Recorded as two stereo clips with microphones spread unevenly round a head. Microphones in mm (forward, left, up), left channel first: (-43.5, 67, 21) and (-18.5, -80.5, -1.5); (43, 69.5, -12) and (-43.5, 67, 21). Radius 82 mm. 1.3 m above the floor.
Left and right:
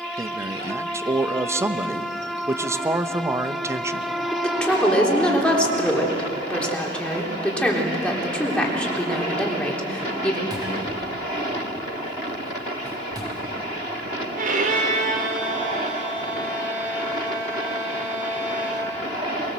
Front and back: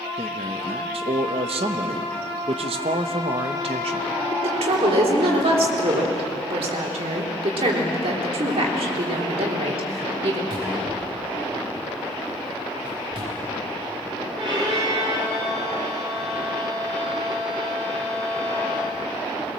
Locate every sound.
0.2 s a man speaking: 155° right, 1.1 m
4.3 s a woman speaking: straight behind, 3.5 m
10.5 s a cupboard door: 145° right, 4.5 m
14.3 s a violin: 115° right, 3 m